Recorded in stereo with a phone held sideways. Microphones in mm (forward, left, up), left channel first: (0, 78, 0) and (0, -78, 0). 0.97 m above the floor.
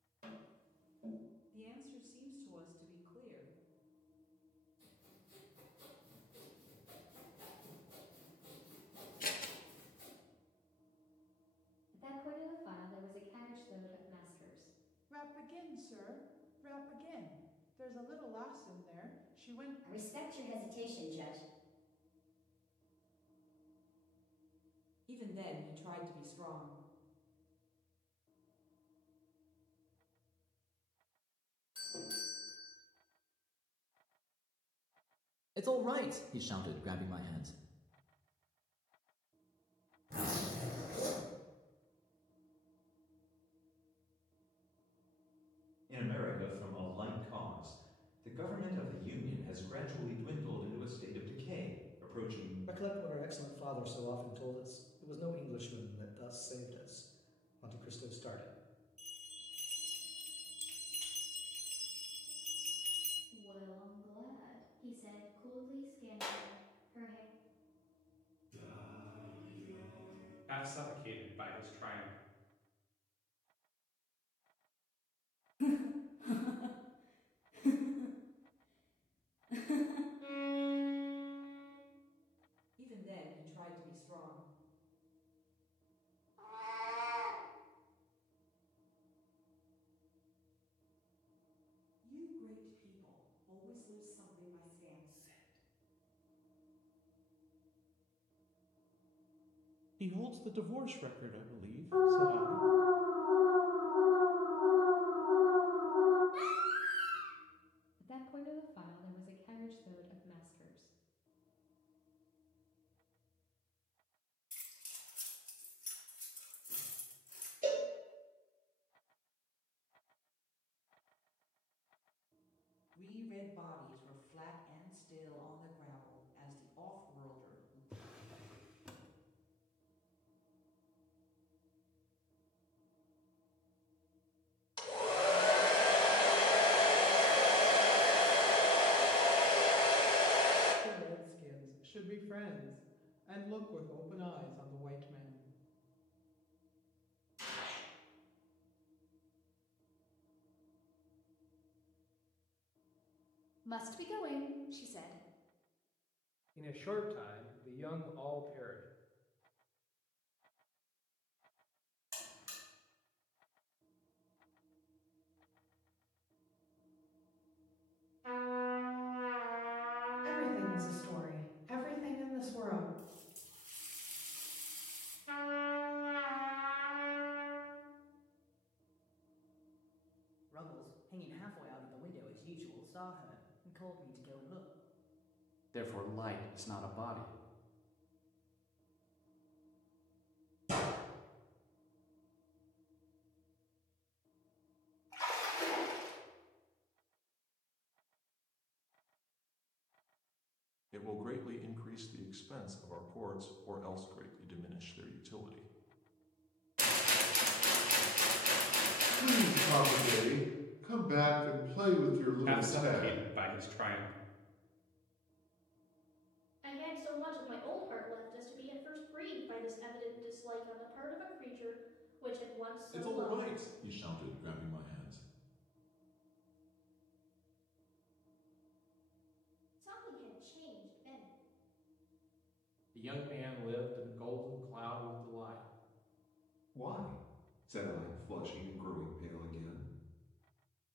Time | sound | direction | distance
0.2 | tapping | 75° right (ahead or behind) | 2.5 m
1.5 | a woman speaking | 55° right (ahead or behind) | 1.4 m
4.8 | sawing | 35° right (ahead or behind) | 3 m
9.2 | scissors | 70° left (ahead or behind) | 0.7 m
11.9 | a woman speaking | 30° right (ahead or behind) | 3 m
15.1 | a woman speaking | 5° right (ahead or behind) | 1.2 m
19.8 | a woman speaking | 60° right (ahead or behind) | 3 m
25.1 | a woman speaking | 35° right (ahead or behind) | 1.2 m
31.8 | a doorbell | 35° right (ahead or behind) | 1.9 m
35.6 | a man speaking | 25° right (ahead or behind) | 0.6 m
40.1 | a zipper | 85° right | 2.5 m
45.9 | a man speaking | 30° right (ahead or behind) | 2 m
52.7 | a man speaking | 45° left (ahead or behind) | 0.9 m
59.0 | a bell | 50° right (ahead or behind) | 0.7 m
63.3 | a woman speaking | 75° right (ahead or behind) | 3 m
66.2 | a clap | centre (ahead or behind) | 1.5 m
68.5 | singing | 65° right (ahead or behind) | 2 m
70.5 | a man speaking | 70° right (ahead or behind) | 2.5 m
75.6 | laughter | 55° left (ahead or behind) | 0.7 m
80.2 | a violin | 25° left (ahead or behind) | 1.6 m
82.8 | a woman speaking | 75° right (ahead or behind) | 1.7 m
86.4 | a cat meowing | 25° right (ahead or behind) | 1.4 m
92.0 | a woman speaking | 70° right (ahead or behind) | 2 m
95.1 | whispering | 70° right (ahead or behind) | 1.9 m
100.0 | a woman speaking | 45° right (ahead or behind) | 0.6 m
101.9 | an alarm | 30° right (ahead or behind) | 1.7 m
106.3 | a baby crying | 5° right (ahead or behind) | 2 m
108.0 | a woman speaking | 40° left (ahead or behind) | 0.6 m
114.5 | keys jangling | 55° left (ahead or behind) | 1.1 m
117.6 | a cowbell | 60° right (ahead or behind) | 1.1 m
123.0 | a woman speaking | 55° left (ahead or behind) | 1.3 m
127.9 | a drawer | 5° right (ahead or behind) | 0.6 m
134.8 | a hair dryer | 30° left (ahead or behind) | 1.2 m
140.8 | a woman speaking | 5° right (ahead or behind) | 1.2 m
147.4 | a gunshot | 20° right (ahead or behind) | 2 m
153.7 | a woman speaking | 25° left (ahead or behind) | 0.9 m
156.6 | a man speaking | 10° left (ahead or behind) | 0.8 m
162.1 | a buzzer | 20° right (ahead or behind) | 2.5 m
168.2 | a trumpet | 45° right (ahead or behind) | 3 m
170.2 | a woman speaking | centre (ahead or behind) | 2 m
173.0 | a running tap | 60° right (ahead or behind) | 0.9 m
175.3 | a trumpet | 45° right (ahead or behind) | 1.1 m
180.5 | a man speaking | 15° left (ahead or behind) | 0.9 m
185.7 | a man speaking | 20° left (ahead or behind) | 0.8 m
190.7 | a gunshot | 55° right (ahead or behind) | 3 m
195.1 | a splash | 20° left (ahead or behind) | 1.1 m
200.9 | a man speaking | centre (ahead or behind) | 0.8 m
206.8 | a rattle | 65° right (ahead or behind) | 1.0 m
209.2 | a man speaking | 70° right (ahead or behind) | 1.3 m
212.5 | a man speaking | 65° right (ahead or behind) | 0.9 m
216.6 | a woman speaking | 45° right (ahead or behind) | 2.5 m
222.9 | a man speaking | 35° right (ahead or behind) | 1.3 m
229.8 | a woman speaking | 50° right (ahead or behind) | 3 m
232.9 | a man speaking | 10° right (ahead or behind) | 1.5 m
236.8 | a man speaking | 40° left (ahead or behind) | 1.2 m